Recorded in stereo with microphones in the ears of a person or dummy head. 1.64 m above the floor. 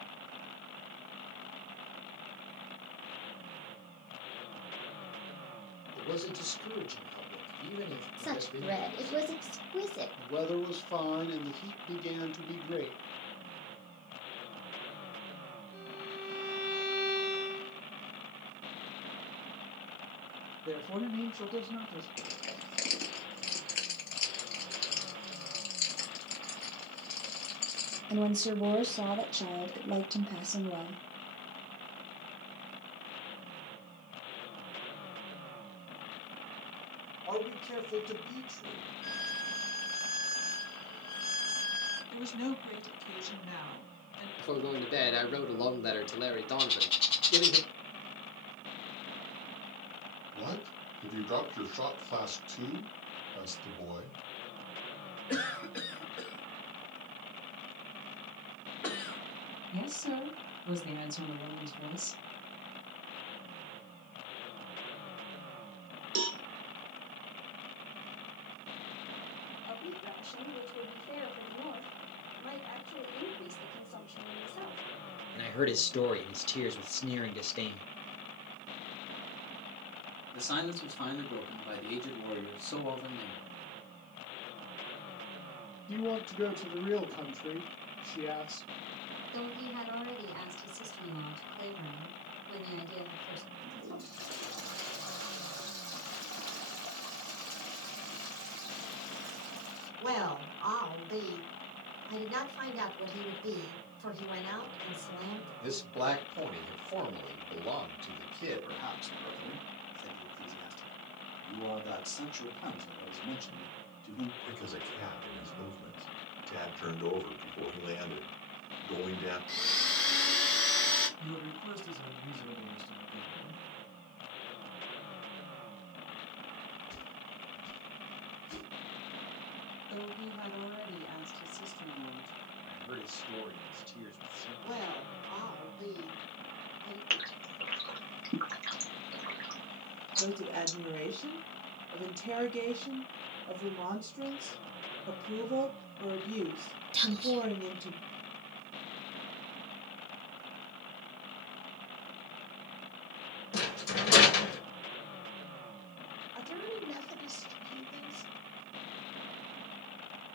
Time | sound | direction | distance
6.0 | a man speaking | 55° left (ahead or behind) | 1.0 m
8.2 | a woman speaking | centre (ahead or behind) | 0.6 m
10.2 | a man speaking | 30° left (ahead or behind) | 0.6 m
15.7 | a violin | 20° right (ahead or behind) | 1.1 m
20.6 | a man speaking | 25° right (ahead or behind) | 0.7 m
22.2 | crushing | 50° left (ahead or behind) | 0.7 m
28.1 | a woman speaking | 15° right (ahead or behind) | 0.6 m
37.3 | a man speaking | centre (ahead or behind) | 1.2 m
39.0 | a violin | 15° left (ahead or behind) | 2 m
42.1 | a woman speaking | 80° left | 1.0 m
44.4 | a man speaking | 70° left (ahead or behind) | 0.5 m
46.6 | a bird | 25° left (ahead or behind) | 0.7 m
50.3 | a man speaking | 40° right (ahead or behind) | 1.0 m
55.3 | a cough | 5° left (ahead or behind) | 1.0 m
59.7 | a woman speaking | 45° right (ahead or behind) | 1.1 m
66.2 | a cowbell | 65° right (ahead or behind) | 0.5 m
69.7 | a woman speaking | 45° left (ahead or behind) | 1.2 m
75.3 | a man speaking | 45° left (ahead or behind) | 0.5 m
80.3 | a man speaking | 15° left (ahead or behind) | 1.3 m
85.9 | a man speaking | centre (ahead or behind) | 0.7 m
89.3 | a woman speaking | 75° right (ahead or behind) | 1.3 m
93.6 | a toilet flushing | 85° right | 1.1 m
100.0 | a woman speaking | 70° right (ahead or behind) | 1.4 m
105.6 | a man speaking | 35° right (ahead or behind) | 1.1 m
108.6 | a man speaking | 30° left (ahead or behind) | 1.4 m
114.4 | a man speaking | 40° left (ahead or behind) | 1.5 m
119.5 | a blender | 15° left (ahead or behind) | 0.8 m
121.2 | a man speaking | 75° right (ahead or behind) | 1.5 m
126.9 | a whoosh | 50° left (ahead or behind) | 1.7 m
129.9 | a woman speaking | 60° left (ahead or behind) | 1.5 m
132.6 | a man speaking | 30° right (ahead or behind) | 0.8 m
134.6 | a woman speaking | 20° left (ahead or behind) | 1.3 m
137.1 | a gasp | 50° right (ahead or behind) | 0.7 m
140.2 | a woman speaking | 40° right (ahead or behind) | 0.8 m
146.9 | whispering | 30° right (ahead or behind) | 0.7 m
153.5 | a rattle | 60° left (ahead or behind) | 1.1 m
156.3 | a woman speaking | 15° right (ahead or behind) | 0.9 m